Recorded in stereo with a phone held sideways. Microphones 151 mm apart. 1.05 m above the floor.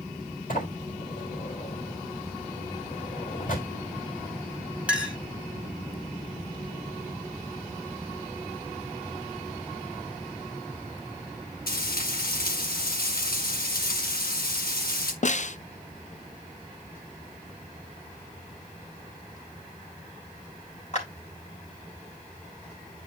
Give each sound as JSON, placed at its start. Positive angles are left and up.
{"t": 0.5, "sound": "a sliding door", "side_deg": 65, "distance_m": 4.0}
{"t": 4.9, "sound": "a clink", "side_deg": -10, "distance_m": 1.9}
{"t": 11.7, "sound": "frying", "side_deg": 85, "distance_m": 8.5}
{"t": 15.2, "sound": "a snare drum", "side_deg": 55, "distance_m": 0.5}
{"t": 20.9, "sound": "a clap", "side_deg": 50, "distance_m": 4.0}